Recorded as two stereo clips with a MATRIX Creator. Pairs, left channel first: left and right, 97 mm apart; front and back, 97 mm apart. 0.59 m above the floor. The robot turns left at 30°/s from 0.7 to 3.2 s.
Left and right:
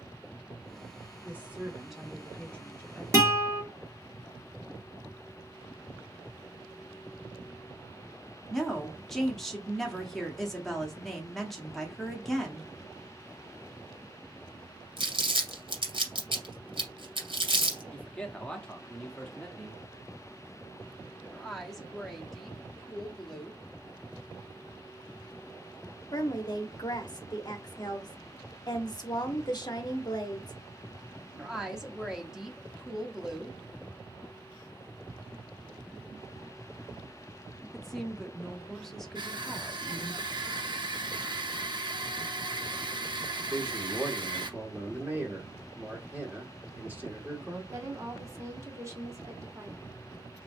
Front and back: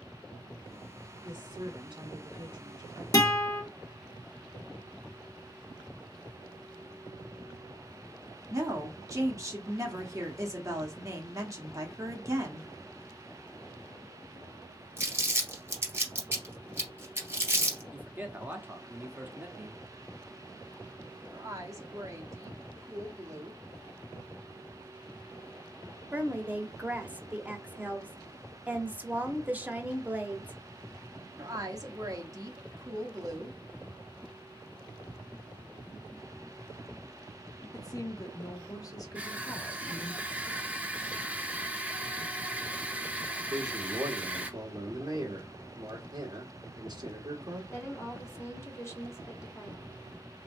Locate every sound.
1.2 s a woman speaking: 145° right, 1.5 m; by 3.0 s 160° left, 1.5 m
3.1 s a guitar: 40° right, 1.1 m
8.5 s a woman speaking: 175° left, 1.2 m
15.0 s crumpling: 115° right, 2.5 m
17.9 s a man speaking: 150° left, 1.0 m
21.3 s a woman speaking: 175° left, 1.1 m
26.1 s a woman speaking: 110° left, 0.9 m
31.4 s a woman speaking: 170° right, 0.9 m
37.7 s a woman speaking: 5° left, 0.8 m
39.1 s crushing: 110° right, 0.6 m
43.5 s a man speaking: 155° right, 1.6 m
47.7 s a woman speaking: 50° right, 1.2 m